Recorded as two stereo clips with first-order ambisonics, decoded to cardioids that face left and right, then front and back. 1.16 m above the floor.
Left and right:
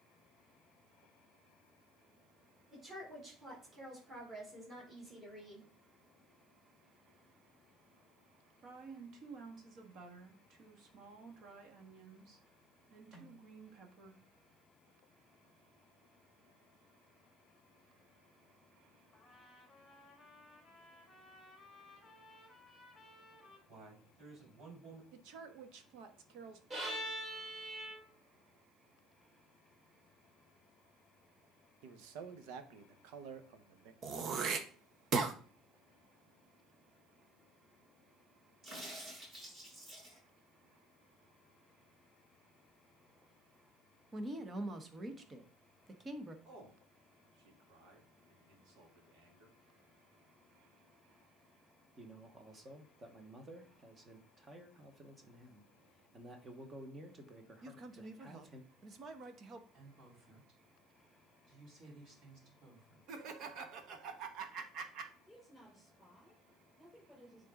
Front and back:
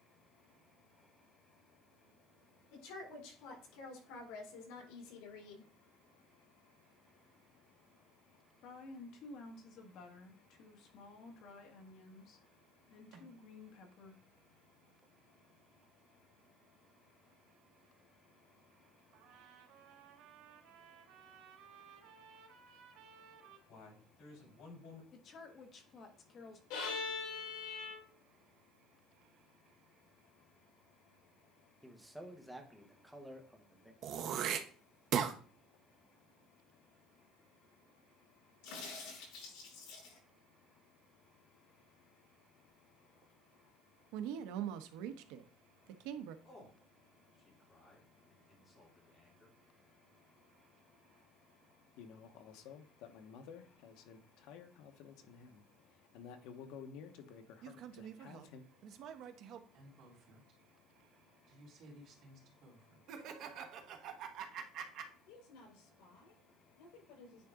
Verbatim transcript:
The chart which plots Carol's progress is not easy to read. Fry in two ounces of butter, two small dry onions, and two green pepper. Why, there isn't one woman... The chart which plots Carol's... He was so exactly the color of the victim. When he had almost reached it, the king broke... Oh, she cried in insulted anger. You know also that my mother has entire confidence in him, and that it will go near to break her heart. You've come to, to me for help, him. And it's my right to help. And Beaufort, do you say these things to Beaufort? He's not a spy. Nothing but it is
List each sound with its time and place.
2.7 s a woman speaking: 25° right, 4 m; by 5.7 s 10° right, 2.0 m
8.6 s a woman speaking: 45° right, 1.6 m
13.1 s a snare drum: 160° right, 2 m
19.1 s a trumpet: 170° left, 2 m
23.7 s a man speaking: 35° right, 5.5 m
25.1 s a woman speaking: 65° right, 1.2 m
26.7 s a violin: 25° right, 4 m
31.8 s a man speaking: 95° right, 1.0 m
34.0 s throat clearing: 140° right, 0.7 m
38.6 s a crack: 25° right, 6 m
44.1 s a woman speaking: 165° right, 0.8 m
46.5 s a man speaking: 70° right, 3 m
52.0 s a man speaking: 20° right, 1.0 m
57.6 s a man speaking: 145° right, 0.7 m
59.7 s a woman speaking: 135° right, 3.5 m
63.1 s laughter: 135° right, 1.1 m
65.3 s a woman speaking: straight ahead, 4 m